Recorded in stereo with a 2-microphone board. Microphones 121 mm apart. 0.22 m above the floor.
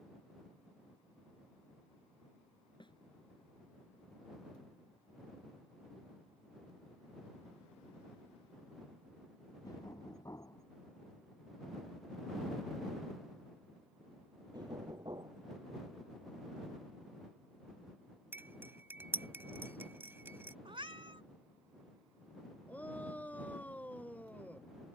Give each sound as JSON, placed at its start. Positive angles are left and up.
{"t": 2.8, "sound": "a snare drum", "side_deg": 40}
{"t": 9.6, "sound": "knocking", "side_deg": 30}
{"t": 14.5, "sound": "knocking", "side_deg": -35}
{"t": 18.3, "sound": "cutlery clinking", "side_deg": -20}
{"t": 20.6, "sound": "a cat meowing", "side_deg": -50}
{"t": 22.7, "sound": "a shout", "side_deg": 15}